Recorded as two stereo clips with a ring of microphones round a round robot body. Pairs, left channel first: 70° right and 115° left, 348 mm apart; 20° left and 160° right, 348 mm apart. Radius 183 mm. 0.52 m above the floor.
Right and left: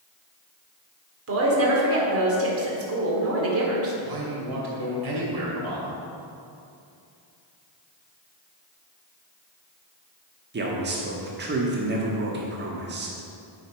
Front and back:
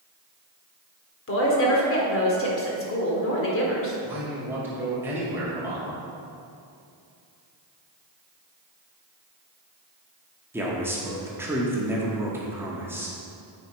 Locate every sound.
1.3 s a woman speaking: 70° left, 1.8 m
4.0 s a man speaking: 120° left, 2.5 m
10.5 s a man speaking: 125° left, 1.1 m